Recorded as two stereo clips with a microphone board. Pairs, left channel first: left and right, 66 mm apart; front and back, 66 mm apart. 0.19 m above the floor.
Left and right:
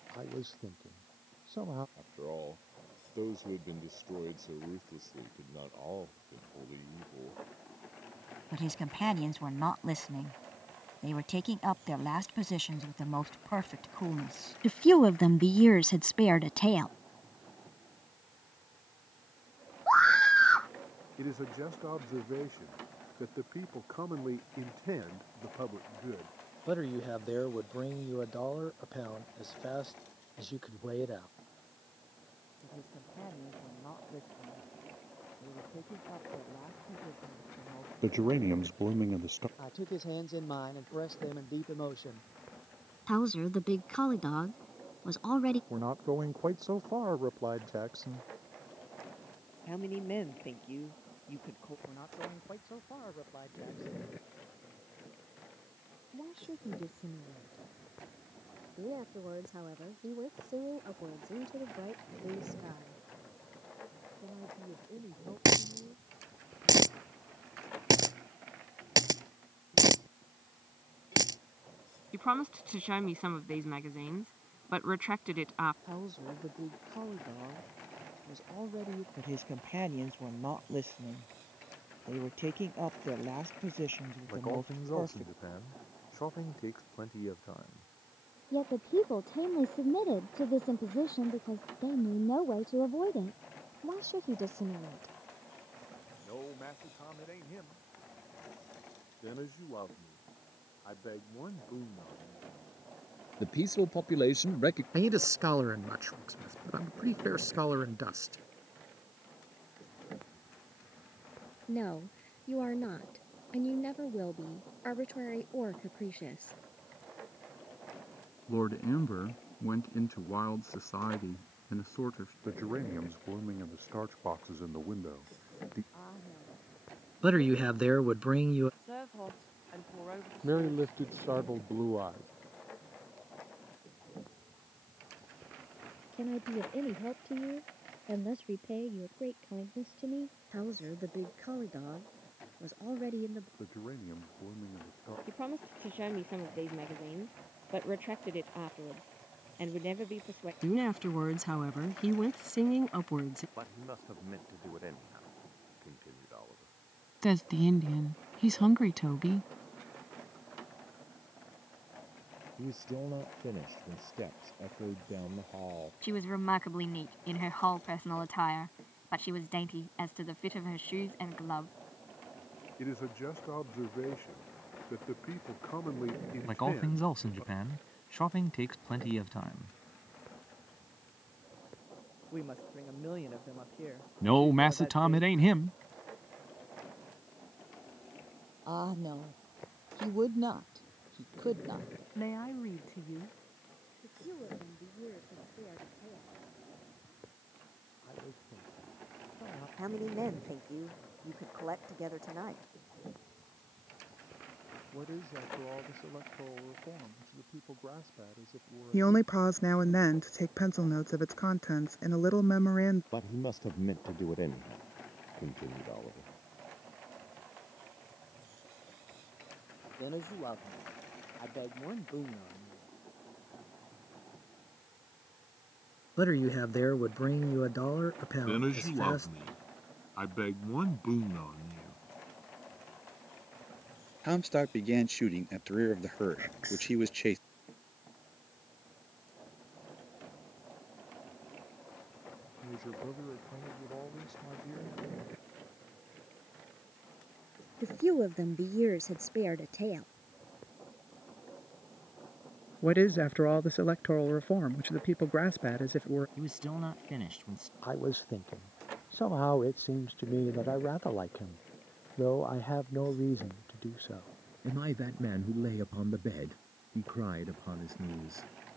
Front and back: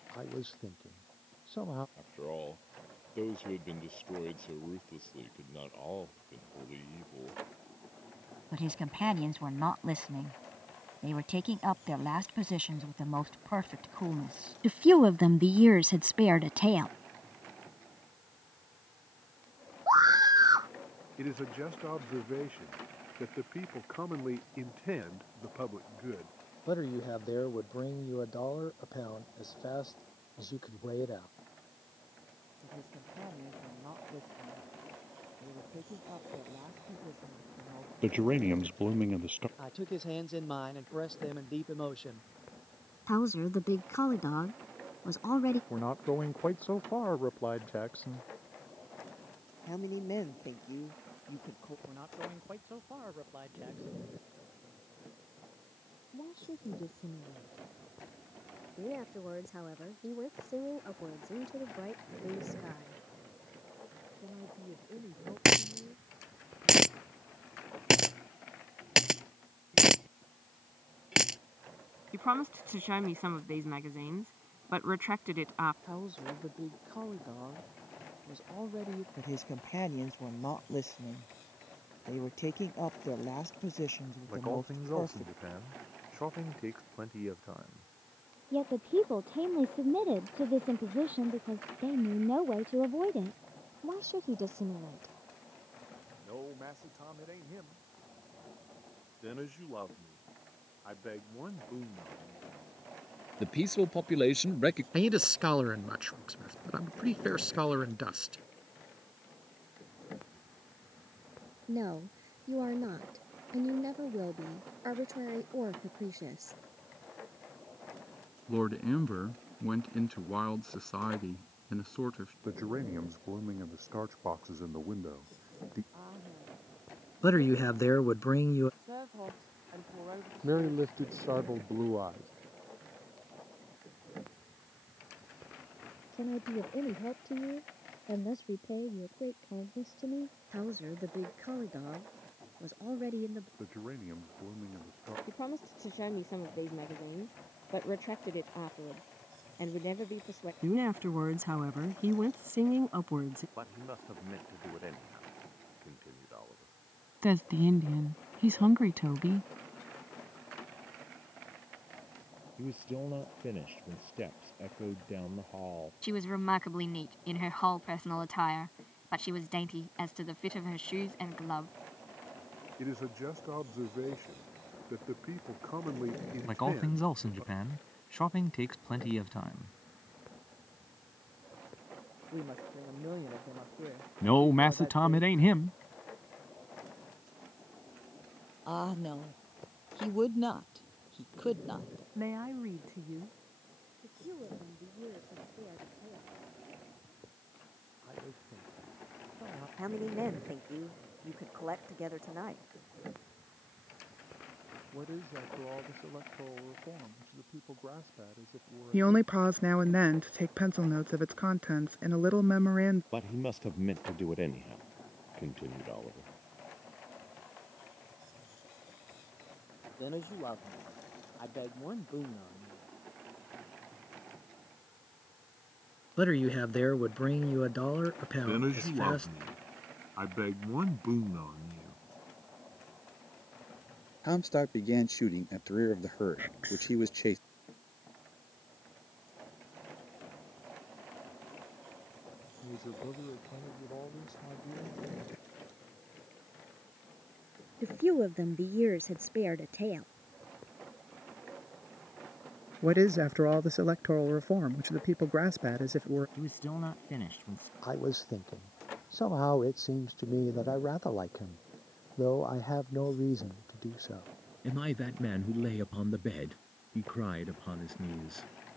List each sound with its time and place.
0.1 s a man speaking: 80° right
2.0 s a man speaking: 75° right
8.5 s a woman speaking: 170° right
14.6 s a woman speaking: 145° left
19.9 s a scream: 170° left
21.2 s a man speaking: 110° right
26.7 s a man speaking: 5° right
32.6 s a woman speaking: 145° left
38.0 s a man speaking: 110° right
39.6 s a man speaking: 80° left
43.1 s a woman speaking: 20° left
45.7 s a man speaking: 65° right
49.7 s a woman speaking: 25° left
51.9 s a man speaking: 120° left
56.1 s a woman speaking: 10° right
58.8 s a woman speaking: 95° right
64.1 s a woman speaking: 130° right
65.5 s a dropped coin: 100° right
72.1 s a woman speaking: 150° right
75.8 s a woman speaking: 110° right
79.2 s a woman speaking: 40° right
84.3 s a man speaking: 105° left
88.5 s a woman speaking: 115° left
93.8 s a woman speaking: 135° right
96.2 s a man speaking: 145° left
99.2 s a man speaking: 85° left
103.4 s a man speaking: 85° left
104.9 s a man speaking: 105° right
111.7 s a woman speaking: 160° left
118.5 s a man speaking: 80° left
122.5 s a man speaking: 140° right
125.9 s a woman speaking: 155° left
127.2 s a man speaking: 20° right
128.8 s a woman speaking: straight behind
130.4 s a man speaking: 140° right
136.1 s a woman speaking: 20° right
140.5 s a woman speaking: 135° right
143.6 s a man speaking: 105° left
145.3 s a woman speaking: 30° right
150.6 s a woman speaking: 170° right
153.6 s a man speaking: 130° right
157.2 s a woman speaking: 175° left
162.6 s a man speaking: 115° right
166.0 s a woman speaking: 60° left
172.8 s a man speaking: 140° left
176.4 s a man speaking: 50° left
182.3 s a woman speaking: 170° right
184.2 s a man speaking: 5° right
188.7 s a woman speaking: 95° right
192.2 s a woman speaking: 135° left
194.0 s a woman speaking: 145° left
198.0 s a man speaking: 110° left
199.8 s a woman speaking: 130° right
204.9 s a man speaking: 130° right
208.9 s a woman speaking: 115° left
213.1 s a man speaking: 85° left
220.0 s a man speaking: 45° left
226.2 s a man speaking: 70° left
228.5 s a man speaking: 155° left
234.2 s a man speaking: straight ahead
236.4 s whispering: 130° right
242.6 s a man speaking: 5° left
247.8 s a woman speaking: 130° right
252.8 s a man speaking: 150° left
256.4 s a man speaking: 25° right
257.8 s a man speaking: 35° left
264.6 s a man speaking: 85° right